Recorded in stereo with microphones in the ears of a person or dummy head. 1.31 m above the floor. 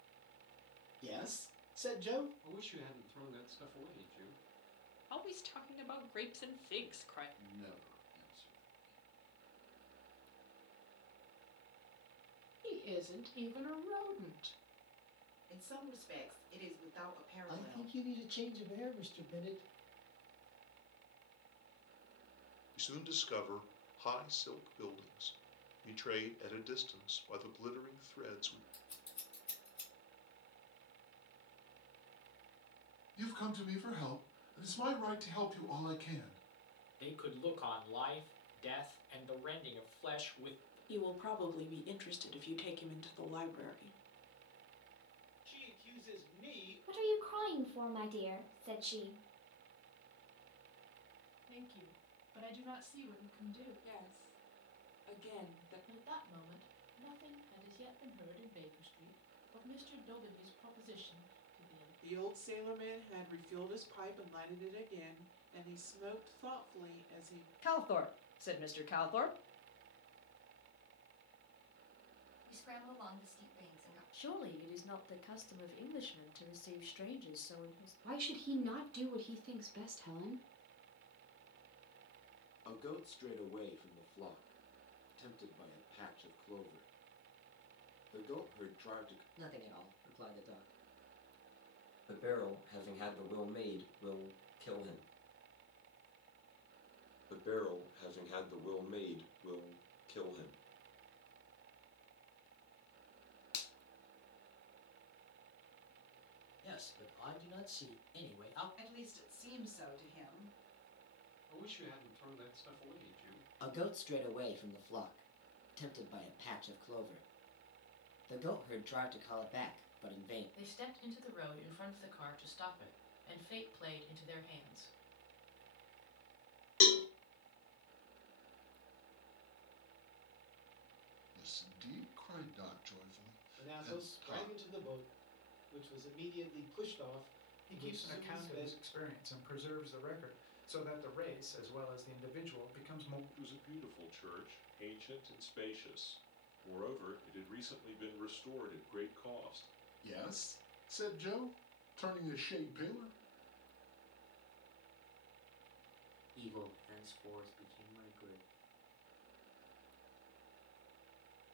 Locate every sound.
1.0 s a man speaking: 25° right (ahead or behind), 1.1 m
2.4 s a man speaking: 75° right (ahead or behind), 0.8 m
5.1 s a woman speaking: 55° left (ahead or behind), 0.6 m
7.4 s a man speaking: 50° right (ahead or behind), 0.6 m
12.6 s a woman speaking: 15° right (ahead or behind), 0.6 m
15.5 s a woman speaking: 50° right (ahead or behind), 0.9 m
17.5 s a man speaking: 75° left (ahead or behind), 1.1 m
22.8 s a man speaking: 40° left (ahead or behind), 0.6 m
28.7 s scissors: 40° left (ahead or behind), 1.8 m
33.2 s a man speaking: 65° left (ahead or behind), 1.2 m
37.0 s a man speaking: 70° left (ahead or behind), 0.9 m
40.9 s a woman speaking: 55° left (ahead or behind), 0.7 m
45.5 s a man speaking: 45° left (ahead or behind), 1.3 m
46.9 s a woman speaking: 30° right (ahead or behind), 0.7 m
51.5 s a woman speaking: 20° right (ahead or behind), 1.4 m
53.8 s a woman speaking: 60° left (ahead or behind), 1.1 m
55.9 s a woman speaking: 40° right (ahead or behind), 0.8 m
62.0 s a woman speaking: 60° right (ahead or behind), 0.6 m
67.6 s a woman speaking: 45° left (ahead or behind), 0.5 m
72.5 s a woman speaking: 5° left (ahead or behind), 1.1 m
74.1 s a woman speaking: 65° left (ahead or behind), 0.7 m
78.0 s a woman speaking: 60° right (ahead or behind), 0.8 m
82.7 s a man speaking: 30° left (ahead or behind), 0.6 m
89.4 s a man speaking: 60° right (ahead or behind), 0.8 m
92.1 s a man speaking: 55° left (ahead or behind), 1.4 m
97.3 s a man speaking: 30° left (ahead or behind), 0.6 m
103.5 s a finger snap: 60° left (ahead or behind), 1.0 m
106.6 s a man speaking: 65° left (ahead or behind), 1.3 m
108.8 s a woman speaking: 5° right (ahead or behind), 1.3 m
111.5 s a man speaking: 5° right (ahead or behind), 1.2 m
113.6 s a man speaking: 40° left (ahead or behind), 1.0 m
120.6 s a woman speaking: 55° left (ahead or behind), 1.3 m
126.8 s a cowbell: 50° left (ahead or behind), 0.5 m
131.3 s a man speaking: 55° right (ahead or behind), 0.6 m
133.6 s a man speaking: 5° right (ahead or behind), 1.1 m
137.7 s a man speaking: 50° left (ahead or behind), 1.2 m
143.3 s a man speaking: 60° left (ahead or behind), 1.2 m
150.0 s a man speaking: 50° left (ahead or behind), 0.8 m
156.3 s a man speaking: 60° right (ahead or behind), 0.7 m